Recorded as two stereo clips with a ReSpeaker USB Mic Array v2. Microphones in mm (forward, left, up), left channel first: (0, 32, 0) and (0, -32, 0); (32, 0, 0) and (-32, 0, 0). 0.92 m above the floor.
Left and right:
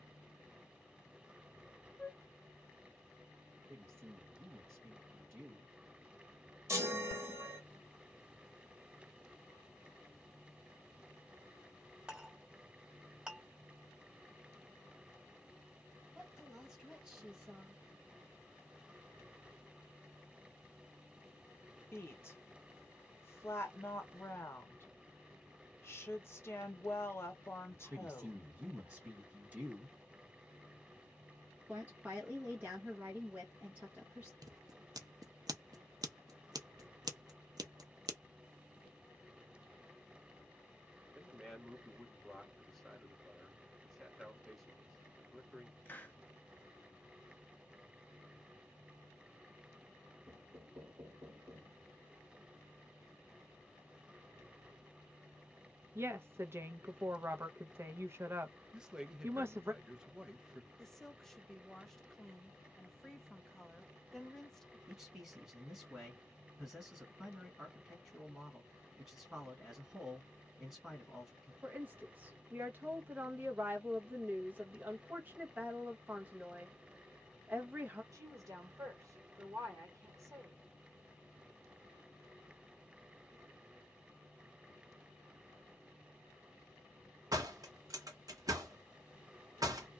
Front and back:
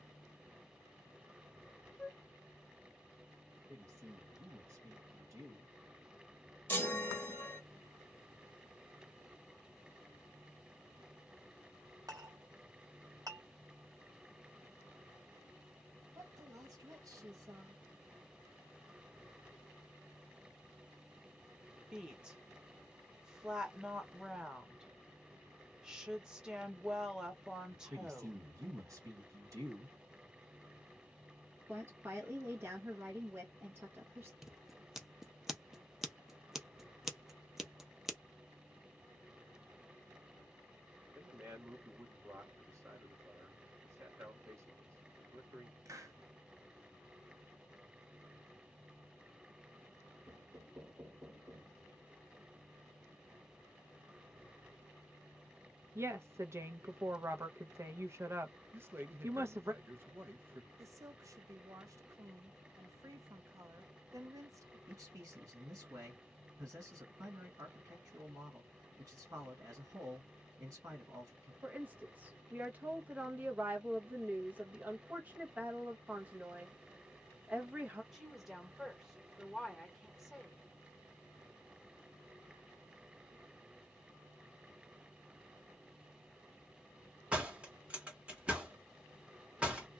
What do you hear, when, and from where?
2.0 s a flute: 50° left, 0.7 m
3.5 s a woman speaking: 150° right, 1.3 m
6.7 s a chime: 55° right, 1.0 m
12.1 s a clink: 165° right, 1.4 m
16.1 s a woman speaking: 170° right, 1.5 m
21.9 s a woman speaking: 110° left, 0.9 m
27.7 s a woman speaking: 160° right, 1.5 m
31.7 s a woman speaking: 145° right, 0.9 m
34.4 s scissors: 95° right, 0.6 m
41.1 s a man speaking: straight behind, 1.2 m
45.9 s a hiss: 150° left, 0.6 m
50.3 s knocking: 125° right, 1.0 m
56.0 s a woman speaking: 140° right, 0.6 m
58.7 s a man speaking: 165° right, 0.5 m
60.8 s a woman speaking: 170° left, 0.6 m
64.9 s a man speaking: 170° right, 1.6 m
71.6 s a woman speaking: 135° right, 0.8 m
78.1 s a woman speaking: 95° right, 1.3 m
87.3 s a door slam: 110° right, 1.0 m